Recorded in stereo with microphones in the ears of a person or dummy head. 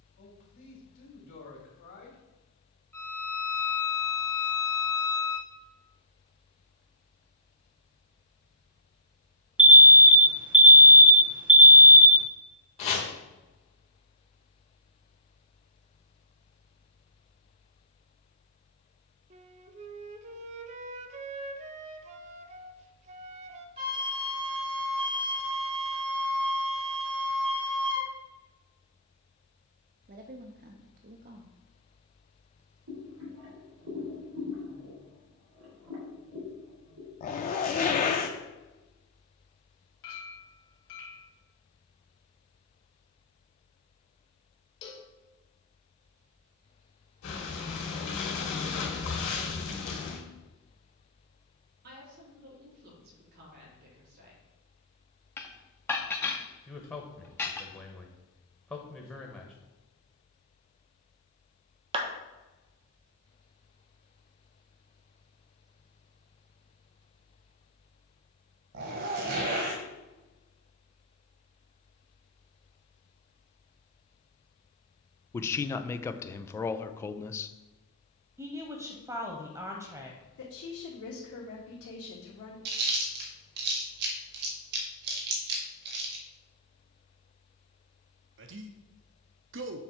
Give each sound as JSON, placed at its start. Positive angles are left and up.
{"t": 0.2, "sound": "a man speaking", "side_deg": 60, "distance_m": 2.0}
{"t": 2.9, "sound": "a violin", "side_deg": 10, "distance_m": 1.1}
{"t": 9.6, "sound": "an alarm", "side_deg": -5, "distance_m": 0.5}
{"t": 12.8, "sound": "chopping", "side_deg": 30, "distance_m": 1.2}
{"t": 19.3, "sound": "a flute", "side_deg": -35, "distance_m": 0.6}
{"t": 23.8, "sound": "a flute", "side_deg": -35, "distance_m": 3.0}
{"t": 30.1, "sound": "a woman speaking", "side_deg": -45, "distance_m": 0.6}
{"t": 32.9, "sound": "boiling", "side_deg": -80, "distance_m": 3.5}
{"t": 37.2, "sound": "a zipper", "side_deg": 40, "distance_m": 0.7}
{"t": 40.0, "sound": "a clink", "side_deg": 55, "distance_m": 1.3}
{"t": 44.8, "sound": "a cowbell", "side_deg": 25, "distance_m": 1.3}
{"t": 47.2, "sound": "breathing", "side_deg": 70, "distance_m": 2.5}
{"t": 51.8, "sound": "a woman speaking", "side_deg": -60, "distance_m": 3.0}
{"t": 55.4, "sound": "dishes clattering", "side_deg": 10, "distance_m": 0.5}
{"t": 56.7, "sound": "a man speaking", "side_deg": 10, "distance_m": 0.8}
{"t": 61.9, "sound": "a clap", "side_deg": -30, "distance_m": 1.1}
{"t": 68.7, "sound": "a zipper", "side_deg": -60, "distance_m": 1.0}
{"t": 75.3, "sound": "a man speaking", "side_deg": 15, "distance_m": 0.5}
{"t": 78.4, "sound": "a woman speaking", "side_deg": -15, "distance_m": 0.9}
{"t": 80.4, "sound": "a woman speaking", "side_deg": 65, "distance_m": 1.5}
{"t": 82.7, "sound": "chewing", "side_deg": -60, "distance_m": 2.0}
{"t": 88.4, "sound": "a man speaking", "side_deg": -60, "distance_m": 0.7}